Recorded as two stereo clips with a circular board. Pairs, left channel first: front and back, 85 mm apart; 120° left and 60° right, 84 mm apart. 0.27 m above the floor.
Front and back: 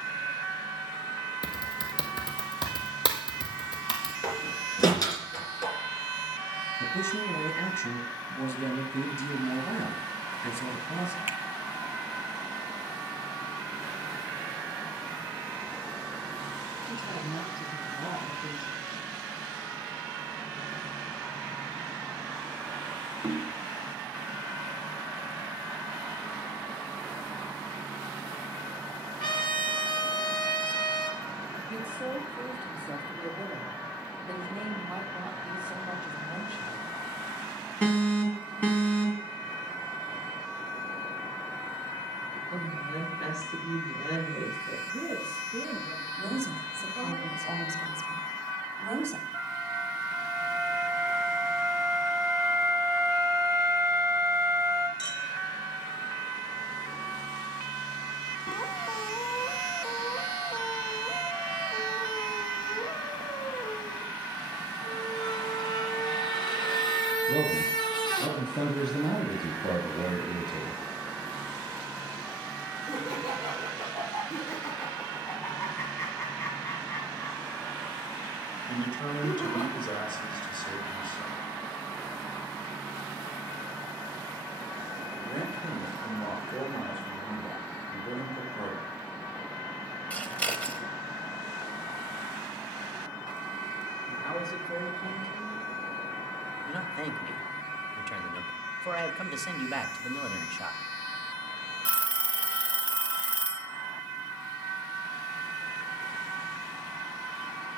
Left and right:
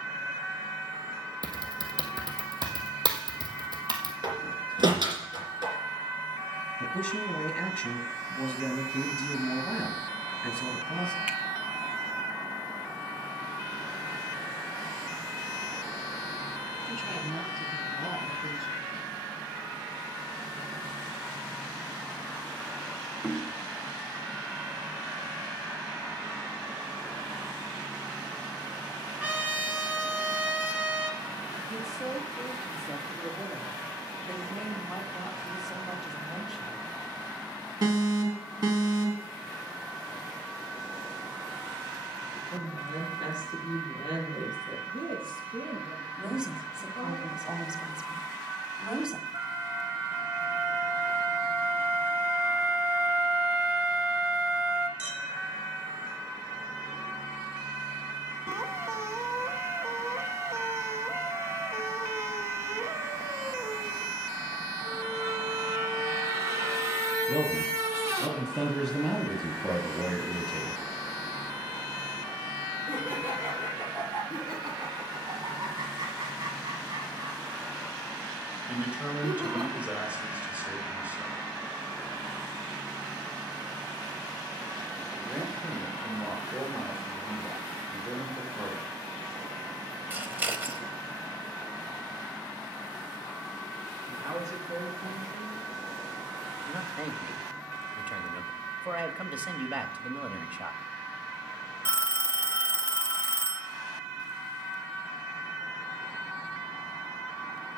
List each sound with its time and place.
1.4 s typing on a keyboard: 25° right, 1.6 m
4.2 s a door slam: 40° right, 3 m
6.8 s a man speaking: 45° left, 2 m
11.3 s a finger snap: 130° right, 1.1 m
16.9 s a woman speaking: 25° left, 4.5 m
23.2 s knocking: 145° right, 1.2 m
29.2 s a trumpet: 10° left, 1.4 m
31.7 s a woman speaking: 135° right, 1.1 m
37.8 s an alarm: 70° right, 3 m
42.5 s a woman speaking: 35° right, 4.5 m
44.9 s a woman speaking: 70° right, 4 m
46.2 s a woman speaking: 135° right, 1.7 m
49.3 s a flute: 100° right, 1.9 m
55.0 s a clink: 5° left, 1.9 m
58.5 s a squeak: 10° right, 0.7 m
64.8 s a squeak: 10° right, 1.7 m
67.3 s a man speaking: 25° left, 5.5 m
72.9 s laughter: 5° left, 5.5 m
74.3 s laughter: 50° right, 1.7 m
78.7 s a man speaking: 10° left, 4 m
85.1 s a man speaking: 10° left, 4 m
90.1 s scissors: 45° right, 1.1 m
94.1 s a man speaking: 20° right, 3 m
96.7 s a man speaking: 90° right, 0.9 m
101.8 s a phone ringing: 110° right, 1.4 m